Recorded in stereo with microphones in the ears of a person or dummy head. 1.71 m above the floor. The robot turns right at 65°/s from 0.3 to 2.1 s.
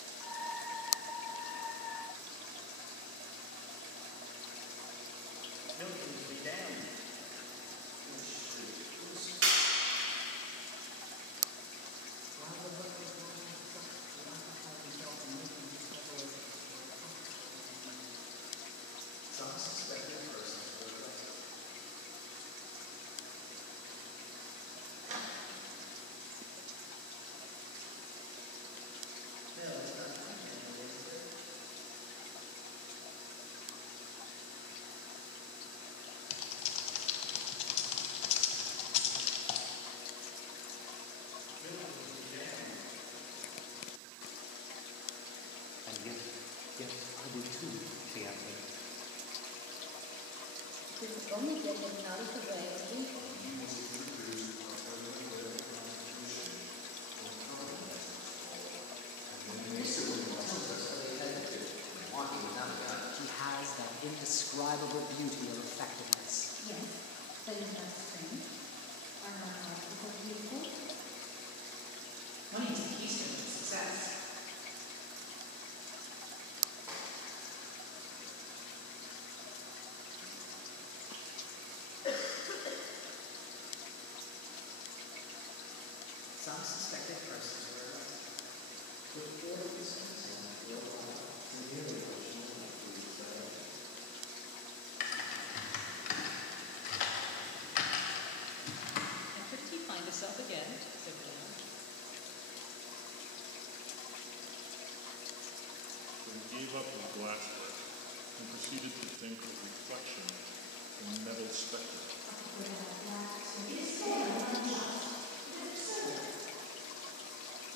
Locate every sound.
5.8 s a man speaking: 15° left (ahead or behind), 1.1 m
8.0 s a man speaking: 80° right, 2 m
9.4 s a clap: 70° right (ahead or behind), 1.6 m
12.4 s a man speaking: 15° right (ahead or behind), 1.0 m
19.3 s a man speaking: 70° left (ahead or behind), 2.5 m
25.1 s a microwave: 45° right (ahead or behind), 0.7 m
29.5 s a man speaking: 85° right, 2.5 m
36.3 s typing on a keyboard: 35° left (ahead or behind), 0.5 m
41.6 s a man speaking: 50° left (ahead or behind), 3 m
45.9 s a man speaking: 15° left (ahead or behind), 1.0 m
50.9 s a woman speaking: 25° right (ahead or behind), 1.0 m
53.2 s a man speaking: 55° left (ahead or behind), 2.5 m
59.8 s a man speaking: 30° left (ahead or behind), 1.5 m
63.1 s a man speaking: 80° left, 0.7 m
66.6 s a woman speaking: 10° left (ahead or behind), 1.0 m
72.5 s a woman speaking: 60° right (ahead or behind), 2 m
76.9 s a crack: 15° right (ahead or behind), 2.5 m
82.0 s a cough: 30° left (ahead or behind), 0.9 m
86.4 s a man speaking: 65° left (ahead or behind), 1.4 m
89.1 s a man speaking: 60° left (ahead or behind), 1.4 m
95.0 s typing on a keyboard: 50° left (ahead or behind), 0.8 m
99.3 s a man speaking: 30° left (ahead or behind), 0.7 m
106.3 s a man speaking: 45° right (ahead or behind), 0.5 m
112.3 s a woman speaking: 70° left (ahead or behind), 1.6 m
113.7 s a woman speaking: 70° right (ahead or behind), 1.5 m